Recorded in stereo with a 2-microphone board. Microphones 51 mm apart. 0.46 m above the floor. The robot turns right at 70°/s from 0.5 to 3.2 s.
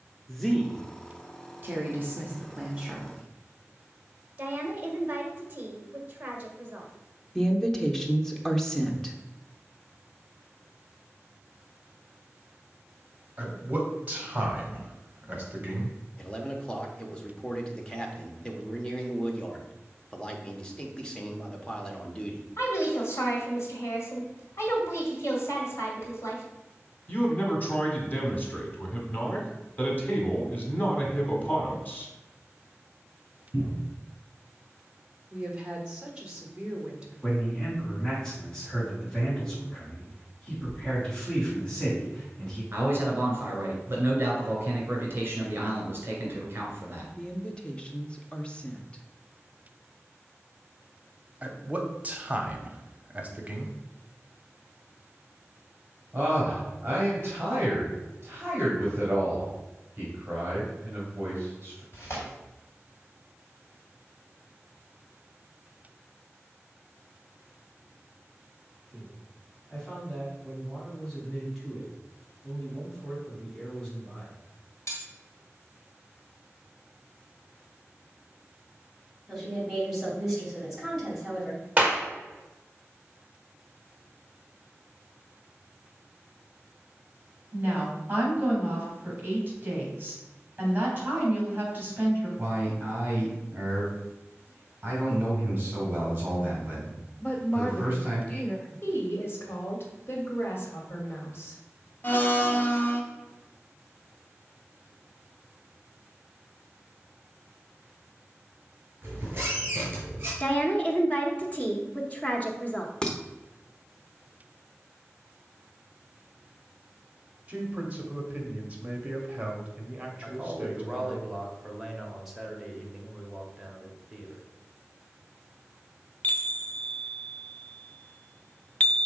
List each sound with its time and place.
0.3 s a man speaking: 5° left (ahead or behind), 0.8 m; by 0.8 s 5° right (ahead or behind), 0.8 m
1.6 s a woman speaking: 110° right, 1.0 m; by 3.3 s straight ahead, 1.0 m
4.4 s a woman speaking: 30° right (ahead or behind), 1.3 m
7.3 s a woman speaking: 10° left (ahead or behind), 0.8 m
13.4 s a man speaking: 30° right (ahead or behind), 1.8 m
16.2 s a man speaking: 20° left (ahead or behind), 1.0 m
22.6 s a woman speaking: 60° left (ahead or behind), 2 m
27.1 s a man speaking: 40° left (ahead or behind), 1.7 m
33.5 s a cupboard door: 45° right (ahead or behind), 2.5 m
35.3 s a woman speaking: 15° right (ahead or behind), 1.4 m
37.2 s a man speaking: 10° left (ahead or behind), 3 m
42.7 s a man speaking: 45° right (ahead or behind), 2.5 m
47.2 s a woman speaking: 20° left (ahead or behind), 0.7 m
51.4 s a man speaking: 25° right (ahead or behind), 0.9 m
56.1 s a man speaking: 35° right (ahead or behind), 2 m
61.9 s tearing paper: 55° left (ahead or behind), 3 m
68.9 s a man speaking: 5° left (ahead or behind), 3.5 m
74.9 s cutlery clinking: 75° left (ahead or behind), 2 m
79.3 s a woman speaking: 10° right (ahead or behind), 3.5 m
81.8 s a clap: 25° right (ahead or behind), 1.5 m
87.5 s a woman speaking: 30° right (ahead or behind), 3.5 m
92.4 s a man speaking: 35° right (ahead or behind), 3 m
97.2 s a woman speaking: 30° left (ahead or behind), 1.3 m
98.8 s a woman speaking: 50° left (ahead or behind), 1.9 m
102.0 s a blender: 40° left (ahead or behind), 0.7 m
109.0 s a squeak: 40° right (ahead or behind), 3 m
110.4 s a woman speaking: 30° left (ahead or behind), 0.9 m
113.0 s dishes clattering: 20° left (ahead or behind), 0.8 m
117.5 s a man speaking: 25° right (ahead or behind), 1.3 m
120.2 s a man speaking: 10° right (ahead or behind), 1.4 m
126.2 s a chime: 30° left (ahead or behind), 0.7 m